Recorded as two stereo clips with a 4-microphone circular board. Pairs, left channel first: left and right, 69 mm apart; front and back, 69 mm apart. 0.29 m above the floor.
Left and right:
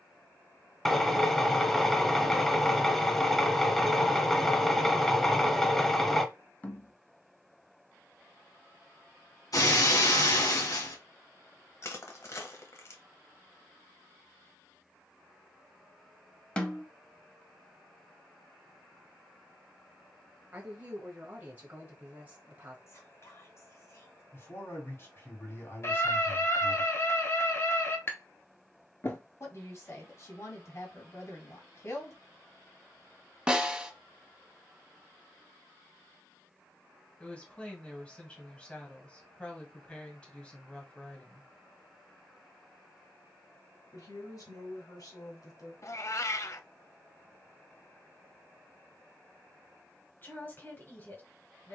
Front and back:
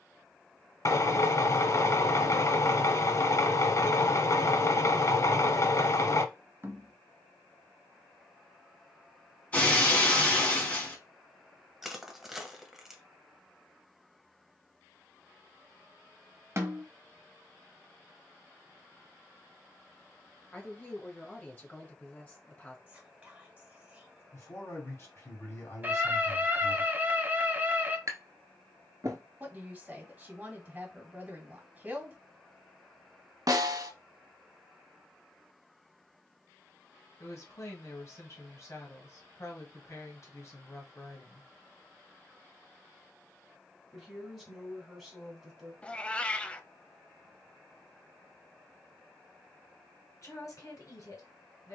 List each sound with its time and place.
0.8 s a drill: 5° left, 0.6 m
6.6 s knocking: 145° left, 0.9 m
9.5 s breaking glass: 70° left, 1.7 m
11.8 s crushing: 100° left, 1.0 m
16.6 s a snare drum: 160° left, 1.2 m
20.5 s a man speaking: 45° right, 1.1 m
22.9 s whispering: 115° left, 2 m
24.3 s a man speaking: 45° left, 2.5 m
25.8 s a scream: 125° left, 1.4 m
28.1 s tapping: 145° left, 1.0 m
29.4 s a woman speaking: 120° left, 2 m
33.5 s a snare drum: 165° right, 0.9 m
37.2 s a woman speaking: 25° left, 1.6 m
43.9 s a woman speaking: 95° left, 2 m
45.8 s a cat meowing: 70° left, 0.5 m
50.2 s a woman speaking: 35° left, 2.5 m